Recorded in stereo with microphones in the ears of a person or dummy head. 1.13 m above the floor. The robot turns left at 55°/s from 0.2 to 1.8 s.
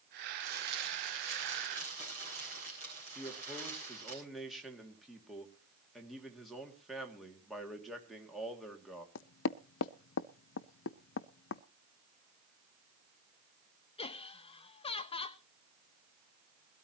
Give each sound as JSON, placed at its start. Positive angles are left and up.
{"t": 0.4, "sound": "crumpling", "azimuth_deg": -45, "distance_m": 7.0}
{"t": 3.1, "sound": "a man speaking", "side_deg": 0, "distance_m": 2.0}
{"t": 9.2, "sound": "knocking", "side_deg": 70, "distance_m": 0.7}
{"t": 14.0, "sound": "laughter", "side_deg": 30, "distance_m": 0.7}